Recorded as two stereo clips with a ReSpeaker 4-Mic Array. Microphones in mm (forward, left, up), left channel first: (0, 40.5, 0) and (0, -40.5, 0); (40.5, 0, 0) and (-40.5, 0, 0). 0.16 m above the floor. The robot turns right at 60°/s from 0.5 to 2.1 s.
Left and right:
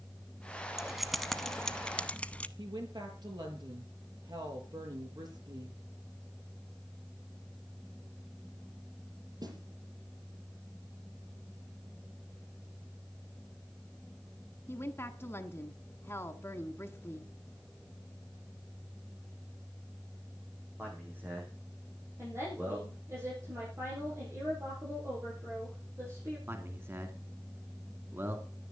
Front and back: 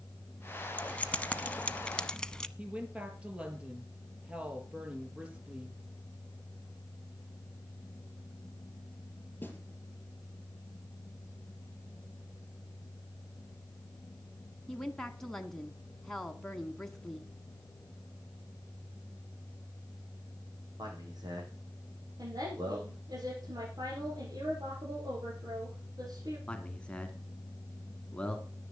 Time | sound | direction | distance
0.8 | keys jangling | 25° right | 0.7 m
2.6 | a woman speaking | 105° right | 4 m
9.4 | a snare drum | 65° right | 5.5 m
14.7 | a woman speaking | 80° left | 1.2 m
20.8 | a man speaking | 155° right | 7 m
22.2 | a woman speaking | 145° right | 7.5 m
26.5 | a man speaking | 65° right | 1.6 m